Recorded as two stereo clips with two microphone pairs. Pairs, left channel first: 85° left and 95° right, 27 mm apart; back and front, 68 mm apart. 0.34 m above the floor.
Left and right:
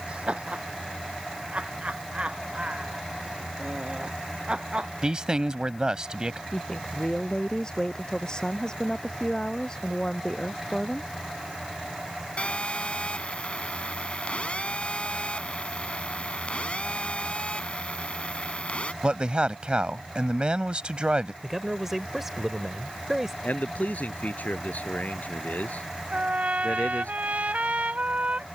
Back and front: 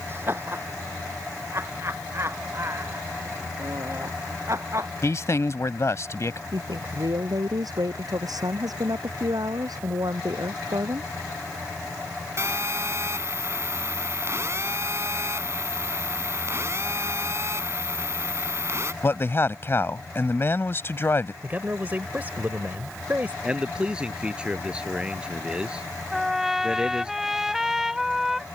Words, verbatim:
These things were thus to be a... You think real ladies wait until the sun has been up a few hours and warmed the earth for them? But they had a cow, and the man was to drive it. The governor was a brisk little man, very... And the pleasing feature of this arrangement is that it is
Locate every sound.
0.1 s laughter: 55° right; by 4.9 s 40° right
5.0 s a man speaking: 150° right
6.5 s a woman speaking: 25° left
12.4 s a phone buzzing: 45° left
19.0 s a man speaking: 135° right
21.4 s a man speaking: 35° right
23.4 s a man speaking: 80° left
26.1 s a trumpet: 85° right